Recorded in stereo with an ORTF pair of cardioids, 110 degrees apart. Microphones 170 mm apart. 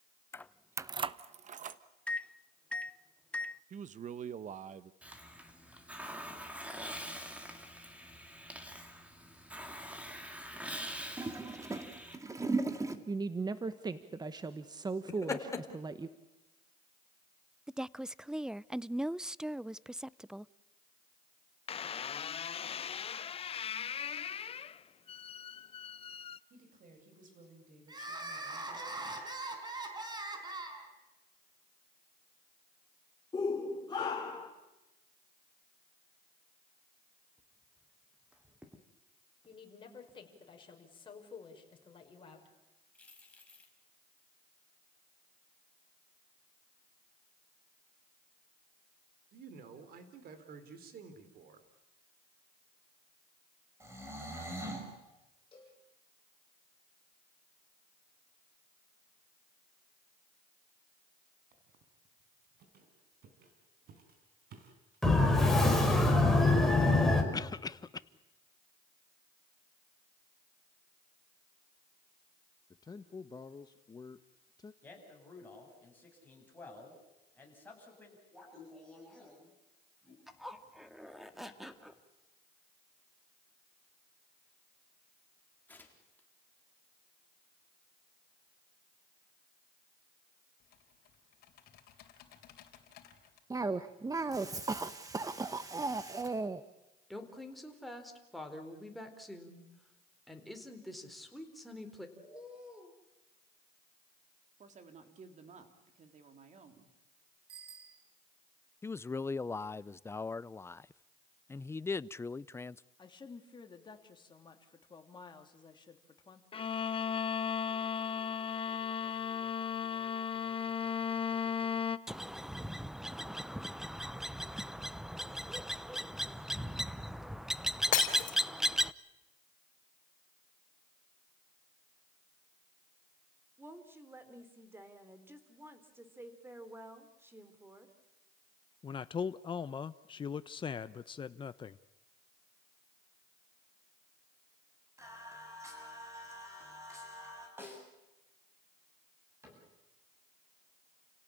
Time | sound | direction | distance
0.3 | keys jangling | 15° left | 0.7 m
2.1 | a microwave | 5° left | 0.5 m
3.7 | a man speaking | 45° right | 1.2 m
5.0 | a hiss | 10° right | 3.5 m
11.2 | a toilet flushing | 20° right | 2 m
13.1 | a woman speaking | 25° right | 1.2 m
15.1 | laughter | 20° left | 4 m
17.7 | a woman speaking | 5° right | 0.5 m
21.7 | a squeak | 35° left | 0.7 m
26.5 | a woman speaking | 50° right | 8.5 m
27.9 | crying | 25° right | 5 m
33.3 | a shout | 25° left | 3 m
37.4 | footsteps | 5° right | 4.5 m
39.5 | a woman speaking | 30° left | 6 m
42.9 | keys jangling | 10° left | 5.5 m
49.3 | a man speaking | 60° right | 4 m
53.8 | snoring | 15° right | 7 m
55.5 | a cowbell | 30° left | 9.5 m
61.5 | a squeak | 65° right | 4.5 m
65.0 | a siren | straight ahead | 5 m
67.3 | a cough | 20° left | 1.2 m
72.7 | a man speaking | 25° left | 1.1 m
74.8 | a man speaking | 10° left | 9.5 m
78.3 | laughter | straight ahead | 9.5 m
80.3 | a zipper | straight ahead | 2 m
85.7 | tearing paper | 10° left | 4 m
90.6 | typing on a keyboard | 65° left | 3.5 m
93.5 | a cough | 20° right | 1.1 m
97.1 | a woman speaking | straight ahead | 4 m
102.2 | a bird | 5° right | 5 m
104.6 | a woman speaking | 45° right | 3.5 m
107.5 | a bicycle bell | 65° right | 6.5 m
108.8 | a man speaking | 15° left | 0.6 m
113.0 | a woman speaking | 25° left | 3 m
116.5 | a violin | 30° left | 1.1 m
122.1 | a bird | 5° right | 0.8 m
127.9 | breaking glass | 50° left | 3.5 m
133.6 | a woman speaking | 15° right | 3.5 m
138.8 | a man speaking | 30° left | 0.7 m
145.0 | singing | 15° right | 7.5 m
147.6 | a snare drum | 15° right | 7.5 m
149.4 | a cupboard door | 15° right | 8.5 m